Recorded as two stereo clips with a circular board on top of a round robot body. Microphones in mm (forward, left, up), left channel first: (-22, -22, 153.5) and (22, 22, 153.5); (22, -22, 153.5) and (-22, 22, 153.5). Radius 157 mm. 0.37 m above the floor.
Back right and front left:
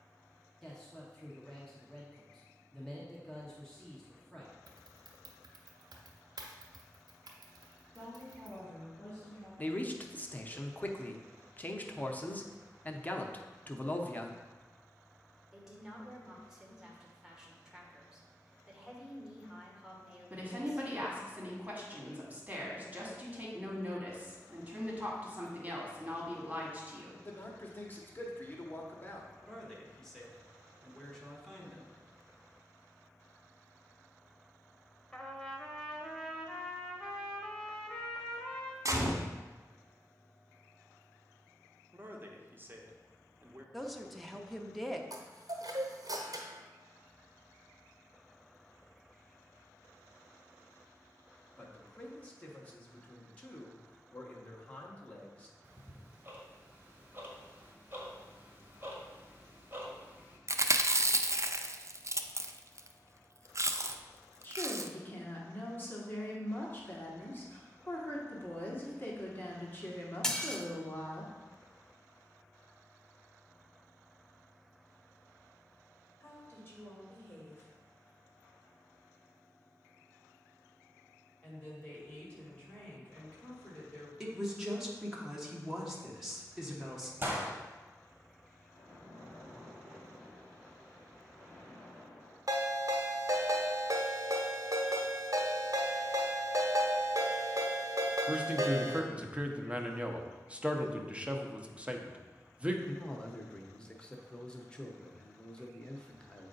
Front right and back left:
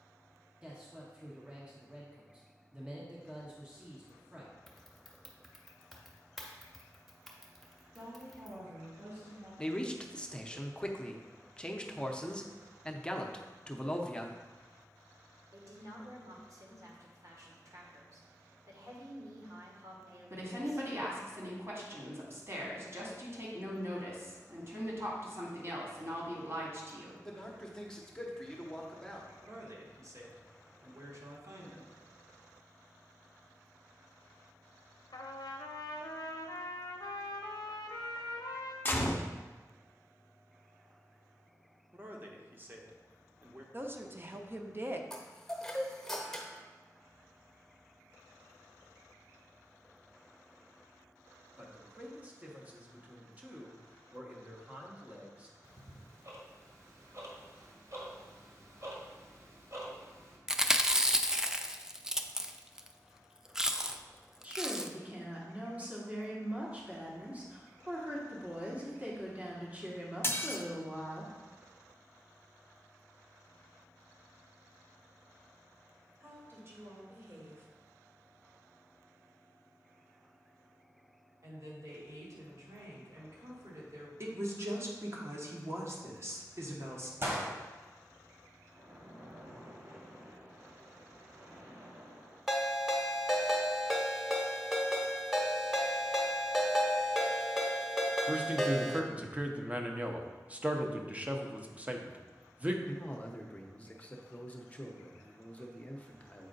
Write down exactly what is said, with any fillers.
Death swept through the ranks of the Redcoats the minute the guns were seized with fright. They reached the station quickly, changed horses, and galloped to Volovya. They did not wear moccasins after the fashion of trappers, but heavy knee-high hobnailed. But if anybody asks any questions upstairs, just you take no notice and turn the talk to something else, and I'll be obliged to you. The doctor thinks it's good for you to walk about. What are they? He said. And where shall I find them? What are they? He said. And where? Those are to help him dig. But the greatest differences between the two were in their hind legs so very much, Banners, or hurt the boys if they go down to cheer him up for a little while. How did you all behave? And then they ate and drank and comforted their... It was just because he was this, Isabel said. Bursting through the curtains appeared the man in yellow, startled and disheveled with excitement. Victor! All other dreams, except those of children and those of the infantile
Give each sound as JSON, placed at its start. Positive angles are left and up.
{"t": 0.6, "sound": "a man speaking", "azimuth_deg": 170, "distance_m": 1.5}
{"t": 4.7, "sound": "typing on a keyboard", "azimuth_deg": 45, "distance_m": 0.6}
{"t": 7.9, "sound": "a woman speaking", "azimuth_deg": -175, "distance_m": 2.0}
{"t": 9.6, "sound": "a man speaking", "azimuth_deg": -105, "distance_m": 0.8}
{"t": 15.5, "sound": "a woman speaking", "azimuth_deg": 125, "distance_m": 1.8}
{"t": 20.3, "sound": "a woman speaking", "azimuth_deg": 105, "distance_m": 1.9}
{"t": 27.2, "sound": "a man speaking", "azimuth_deg": -115, "distance_m": 1.3}
{"t": 29.4, "sound": "a man speaking", "azimuth_deg": 145, "distance_m": 1.7}
{"t": 35.1, "sound": "a trumpet", "azimuth_deg": -55, "distance_m": 0.6}
{"t": 38.9, "sound": "a gunshot", "azimuth_deg": 10, "distance_m": 0.9}
{"t": 41.9, "sound": "a man speaking", "azimuth_deg": 90, "distance_m": 1.2}
{"t": 43.7, "sound": "a woman speaking", "azimuth_deg": 135, "distance_m": 0.8}
{"t": 45.1, "sound": "a chime", "azimuth_deg": 40, "distance_m": 1.0}
{"t": 51.6, "sound": "a man speaking", "azimuth_deg": 180, "distance_m": 1.4}
{"t": 55.6, "sound": "ticking", "azimuth_deg": 105, "distance_m": 1.4}
{"t": 60.5, "sound": "chewing", "azimuth_deg": 55, "distance_m": 0.5}
{"t": 64.4, "sound": "a woman speaking", "azimuth_deg": -170, "distance_m": 1.6}
{"t": 70.2, "sound": "dishes clattering", "azimuth_deg": -60, "distance_m": 0.8}
{"t": 76.2, "sound": "a woman speaking", "azimuth_deg": 175, "distance_m": 2.0}
{"t": 81.4, "sound": "a woman speaking", "azimuth_deg": 160, "distance_m": 2.5}
{"t": 84.2, "sound": "a woman speaking", "azimuth_deg": 125, "distance_m": 1.5}
{"t": 87.2, "sound": "a gunshot", "azimuth_deg": 100, "distance_m": 1.6}
{"t": 88.7, "sound": "a splash", "azimuth_deg": 165, "distance_m": 2.5}
{"t": 92.5, "sound": "a ringtone", "azimuth_deg": 50, "distance_m": 1.1}
{"t": 98.3, "sound": "a man speaking", "azimuth_deg": 95, "distance_m": 0.9}
{"t": 102.9, "sound": "a man speaking", "azimuth_deg": -80, "distance_m": 1.0}